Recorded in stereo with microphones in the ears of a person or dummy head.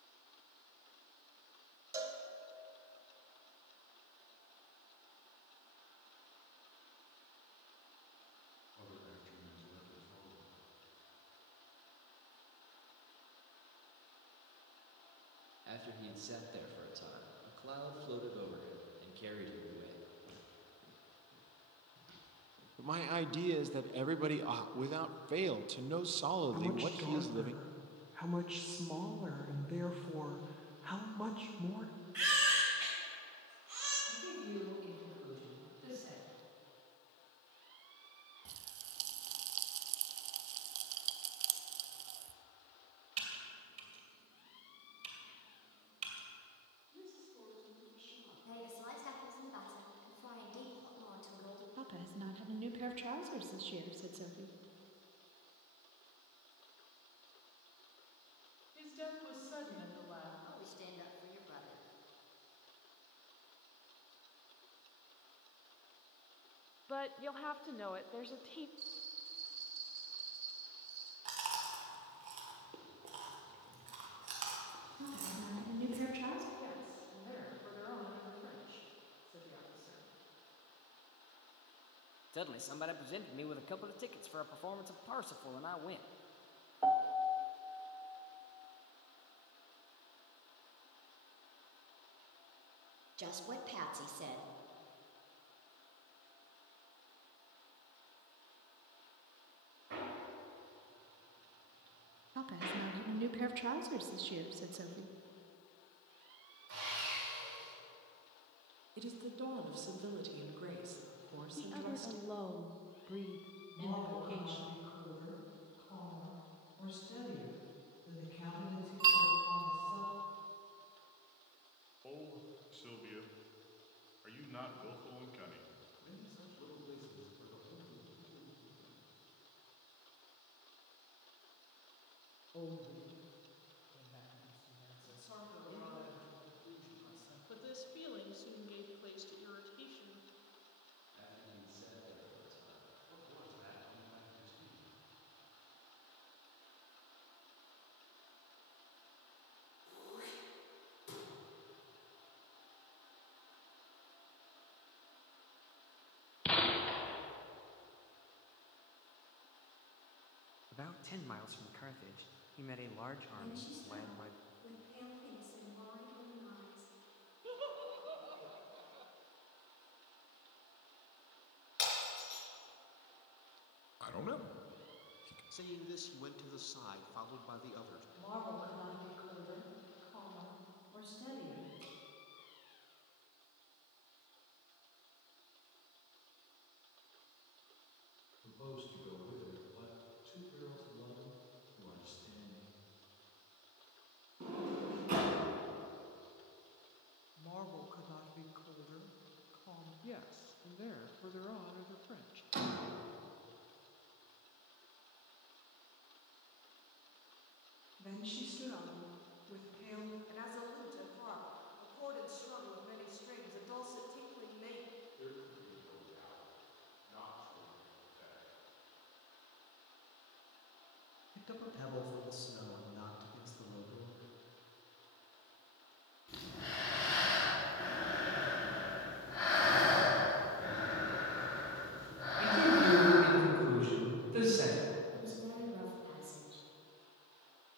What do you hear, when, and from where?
1.9 s a cowbell: 20° right (ahead or behind), 1.5 m
8.8 s a man speaking: 50° left (ahead or behind), 3.5 m
15.7 s a man speaking: 60° right (ahead or behind), 1.5 m
20.3 s footsteps: 30° right (ahead or behind), 5 m; by 22.7 s 65° right (ahead or behind), 4.5 m
22.8 s a man speaking: 35° right (ahead or behind), 0.5 m
26.5 s a woman speaking: centre (ahead or behind), 0.7 m
32.1 s a baby crying: 15° right (ahead or behind), 5 m
34.1 s a man speaking: 75° right (ahead or behind), 5 m
38.5 s a pop: 65° right (ahead or behind), 0.6 m
43.2 s typing on a keyboard: 35° right (ahead or behind), 2.5 m
46.9 s a woman speaking: centre (ahead or behind), 4.5 m
48.5 s a woman speaking: 70° left (ahead or behind), 3 m
51.8 s a woman speaking: 40° right (ahead or behind), 1.0 m
58.8 s a woman speaking: 10° left (ahead or behind), 3.5 m
60.4 s a woman speaking: 70° left (ahead or behind), 1.7 m
66.9 s a woman speaking: 10° left (ahead or behind), 0.5 m
68.8 s a bell: 40° right (ahead or behind), 2.5 m
71.2 s chewing: 30° right (ahead or behind), 0.9 m
75.0 s a woman speaking: 75° right (ahead or behind), 2.5 m
76.6 s a woman speaking: 25° left (ahead or behind), 3.5 m
82.3 s a man speaking: 30° left (ahead or behind), 0.5 m
86.8 s a piano: 15° right (ahead or behind), 1.0 m
93.2 s a woman speaking: 50° right (ahead or behind), 1.4 m
99.9 s hammering: 50° right (ahead or behind), 3.5 m
102.3 s a woman speaking: 50° right (ahead or behind), 0.8 m
106.7 s sawing: 65° right (ahead or behind), 5 m
109.0 s a woman speaking: 65° right (ahead or behind), 1.7 m
111.6 s a woman speaking: 5° right (ahead or behind), 0.8 m
113.7 s a woman speaking: 30° left (ahead or behind), 5.5 m
119.0 s a bell: 25° right (ahead or behind), 2 m
122.0 s a man speaking: 5° right (ahead or behind), 1.9 m
126.0 s a man speaking: 60° left (ahead or behind), 3 m
132.5 s a man speaking: 25° left (ahead or behind), 1.5 m
135.0 s a man speaking: 75° left (ahead or behind), 3.5 m
137.5 s a woman speaking: 90° left, 1.5 m
141.1 s a man speaking: 65° right (ahead or behind), 3 m
143.1 s a man speaking: 70° right (ahead or behind), 3.5 m
149.9 s throat clearing: 70° left (ahead or behind), 5 m
156.4 s a gunshot: 10° left (ahead or behind), 1.5 m
160.7 s a man speaking: 15° left (ahead or behind), 0.7 m
163.3 s a woman speaking: 80° left, 5.5 m
167.4 s laughter: 30° right (ahead or behind), 1.2 m
171.8 s breaking glass: 70° left (ahead or behind), 5 m
174.0 s a man speaking: 65° left (ahead or behind), 1.0 m
175.5 s a man speaking: 80° left, 0.9 m
178.2 s a woman speaking: 25° left (ahead or behind), 3 m
181.8 s dripping: 40° right (ahead or behind), 1.9 m
188.4 s a man speaking: 35° left (ahead or behind), 6 m
194.4 s a sliding door: 35° right (ahead or behind), 2.5 m
197.4 s a woman speaking: 55° left (ahead or behind), 1.2 m
200.0 s a woman speaking: 30° left (ahead or behind), 0.7 m
202.5 s a door slam: 55° right (ahead or behind), 1.9 m
208.0 s a woman speaking: 10° left (ahead or behind), 3 m
210.3 s a woman speaking: 55° left (ahead or behind), 2 m
215.2 s a man speaking: 85° left, 5 m
221.3 s a man speaking: 80° left, 1.6 m
226.3 s breathing: 20° left (ahead or behind), 3.5 m
232.4 s a man speaking: 40° right (ahead or behind), 4.5 m
235.1 s a woman speaking: 25° right (ahead or behind), 2.5 m